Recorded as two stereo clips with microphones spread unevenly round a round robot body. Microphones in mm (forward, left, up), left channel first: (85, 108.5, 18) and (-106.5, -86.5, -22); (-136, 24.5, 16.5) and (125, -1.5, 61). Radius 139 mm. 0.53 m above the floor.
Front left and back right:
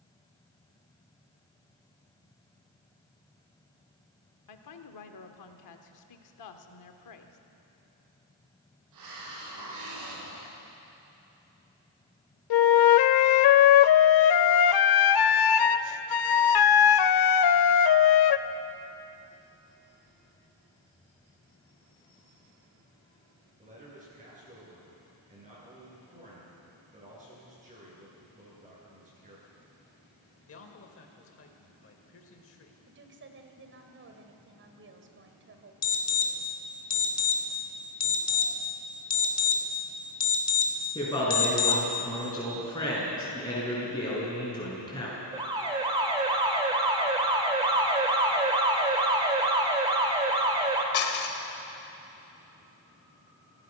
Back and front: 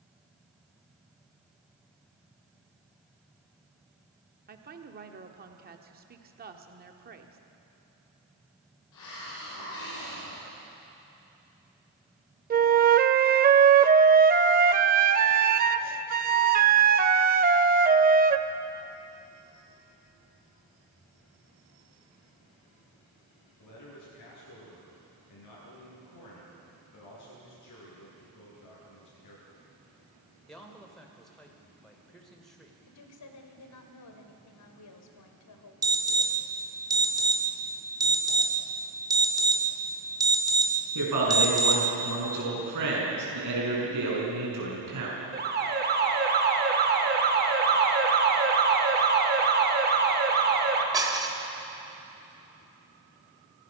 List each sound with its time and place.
4.5 s a woman speaking: 55° left, 1.5 m
8.9 s a hiss: 160° right, 6 m
12.5 s a flute: 55° left, 0.6 m
23.6 s a man speaking: 160° left, 9.5 m
30.5 s a man speaking: 90° left, 2.5 m
32.9 s a woman speaking: straight behind, 2 m
35.8 s an alarm: 75° left, 3 m
41.0 s a man speaking: 30° right, 7 m
45.3 s an alarm: 65° right, 2.0 m
50.9 s dishes clattering: 75° left, 1.7 m